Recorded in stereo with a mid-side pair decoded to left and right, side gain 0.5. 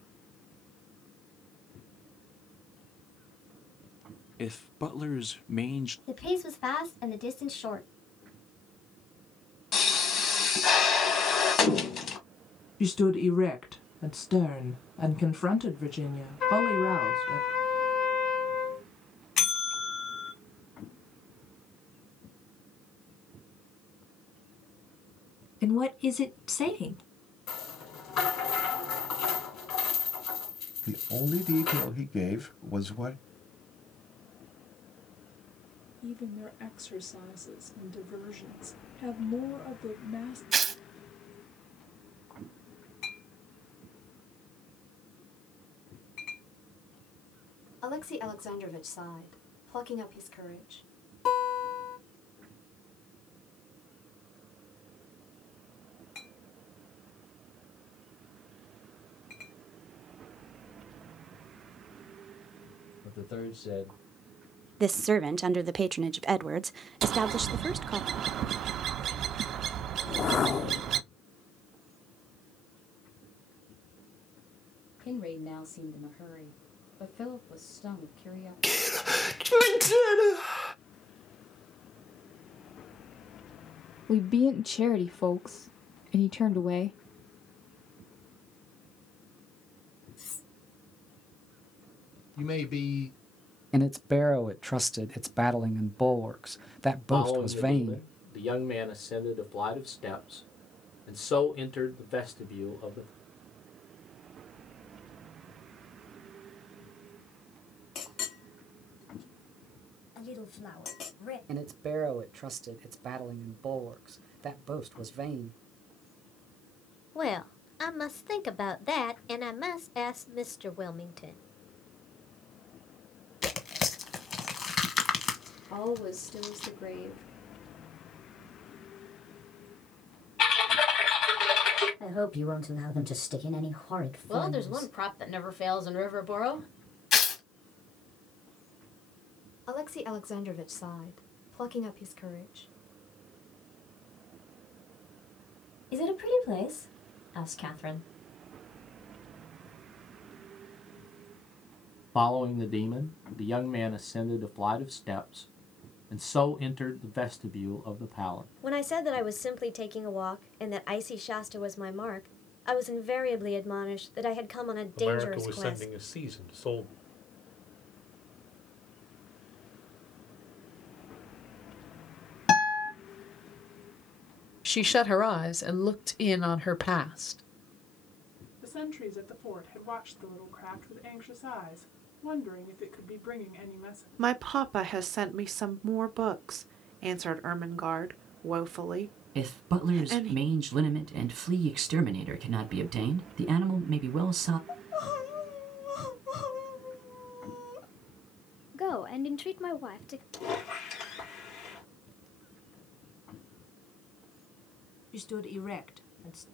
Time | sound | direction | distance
4.4 | a man speaking | 35° left | 0.6 m
6.1 | a woman speaking | 65° left | 2.5 m
9.7 | a pop | 55° left | 1.8 m
12.8 | a woman speaking | 40° left | 1.3 m
16.4 | a trumpet | 60° left | 2.5 m
19.4 | a bell | 55° left | 1.8 m
25.6 | a woman speaking | 50° left | 1.8 m
27.5 | a rattle | 70° left | 4 m
30.9 | a man speaking | 30° left | 1.0 m
36.0 | a woman speaking | 60° left | 3 m
40.5 | tearing paper | 40° right | 0.8 m
43.0 | a clink | 70° left | 3.5 m
47.8 | a woman speaking | 70° left | 3 m
51.2 | a guitar | 65° left | 3 m
56.1 | a clink | 65° left | 2 m
63.0 | a man speaking | 70° left | 2.5 m
64.8 | a woman speaking | 40° right | 0.5 m
67.0 | a bird | 65° right | 0.5 m
70.0 | a whoosh | 50° left | 0.7 m
75.0 | a woman speaking | 60° left | 1.7 m
78.6 | a sneeze | 5° left | 0.6 m
84.1 | a woman speaking | 45° left | 0.5 m
90.2 | cutlery clinking | 65° left | 2.5 m
92.4 | a man speaking | 70° left | 3.5 m
93.7 | a man speaking | 5° right | 0.7 m
97.1 | a man speaking | 65° left | 1.4 m
108.0 | a clink | 65° left | 2.5 m
110.2 | a woman speaking | 65° left | 2 m
111.5 | a man speaking | 60° right | 0.8 m
117.2 | a woman speaking | 40° left | 0.9 m
123.4 | tearing paper | 45° left | 1.4 m
125.7 | a woman speaking | 65° left | 3.5 m
130.4 | typing on a keyboard | 65° left | 2.5 m
132.0 | a woman speaking | 65° left | 3 m
134.3 | a woman speaking | 65° left | 2 m
137.1 | tearing paper | 55° left | 1.8 m
139.7 | a woman speaking | 55° left | 1.3 m
145.9 | a woman speaking | 60° left | 2 m
152.2 | a man speaking | 25° left | 0.9 m
158.6 | a woman speaking | 45° left | 1.1 m
165.0 | a man speaking | 60° left | 1.4 m
172.5 | a guitar | 65° left | 2.5 m
174.7 | a woman speaking | 40° left | 0.9 m
178.6 | a woman speaking | 65° left | 3 m
184.2 | a woman speaking | 65° right | 0.7 m
189.3 | a man speaking | 65° right | 1.0 m
194.7 | crying | 70° left | 2.5 m
198.7 | a woman speaking | 50° left | 0.9 m
200.3 | a squeak | 60° left | 3.5 m
205.1 | a woman speaking | 45° left | 1.4 m